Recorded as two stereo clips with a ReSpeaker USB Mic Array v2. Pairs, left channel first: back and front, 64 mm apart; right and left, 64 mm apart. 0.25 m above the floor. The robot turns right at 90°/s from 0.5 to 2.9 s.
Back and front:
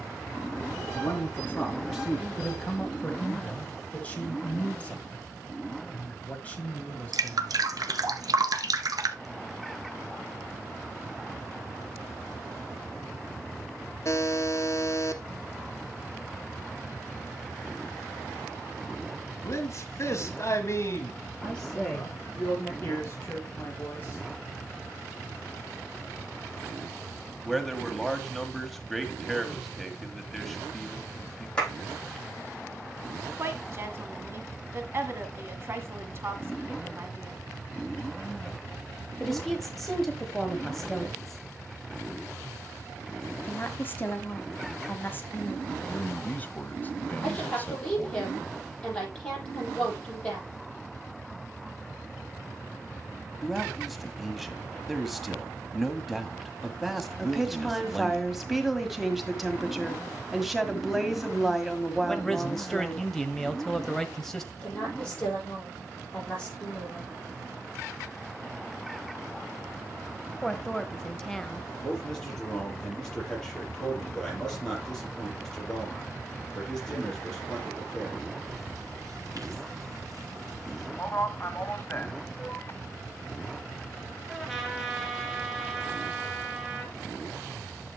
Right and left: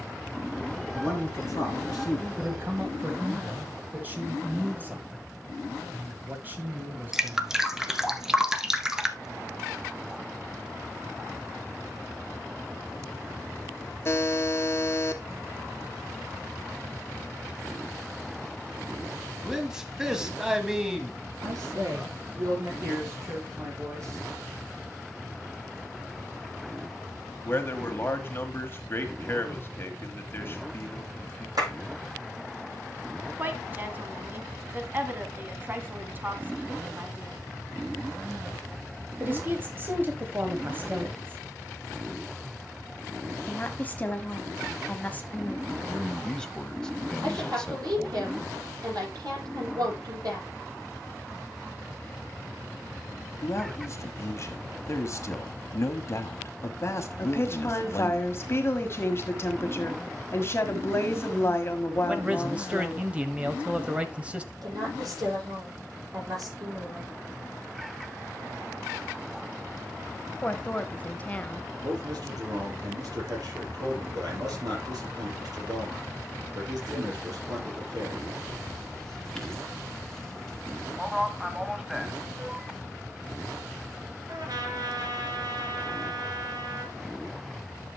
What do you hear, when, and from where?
0.9 s a man speaking: 170° right, 3 m; by 2.3 s 55° right, 3 m
2.4 s a man speaking: 80° left, 1.9 m; by 7.6 s 125° left, 1.9 m
7.1 s dripping: 10° left, 1.0 m
14.1 s a buzzer: 140° right, 1.0 m
19.4 s a man speaking: 170° left, 1.4 m
21.4 s a woman speaking: 105° left, 6.5 m
22.8 s a man speaking: 125° left, 3 m
27.4 s a man speaking: 95° right, 1.5 m
31.6 s a clap: 105° left, 7.5 m
33.4 s a woman speaking: 35° left, 1.6 m
39.2 s a woman speaking: 95° left, 1.4 m
43.4 s a woman speaking: 140° right, 1.3 m
45.7 s a man speaking: 155° right, 1.0 m
47.2 s a woman speaking: 105° left, 8.5 m
53.4 s a man speaking: 90° right, 1.3 m
57.2 s a woman speaking: 85° right, 1.7 m
62.1 s a man speaking: 105° left, 1.0 m
64.6 s a woman speaking: 105° left, 9 m
70.4 s a woman speaking: 110° right, 0.9 m
71.8 s a man speaking: 95° left, 5.5 m
78.5 s a bird: 5° right, 3.5 m
81.0 s a man speaking: 165° left, 1.3 m
84.3 s a trumpet: 90° left, 2.5 m